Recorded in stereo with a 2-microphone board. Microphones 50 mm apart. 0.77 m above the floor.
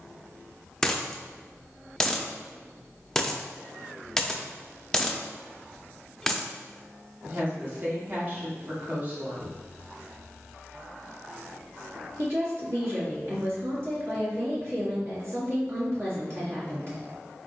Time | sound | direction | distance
0.8 | a dropped coin | 10° left (ahead or behind) | 0.5 m
7.2 | a woman speaking | 35° right (ahead or behind) | 1.3 m
12.2 | a woman speaking | 50° right (ahead or behind) | 1.7 m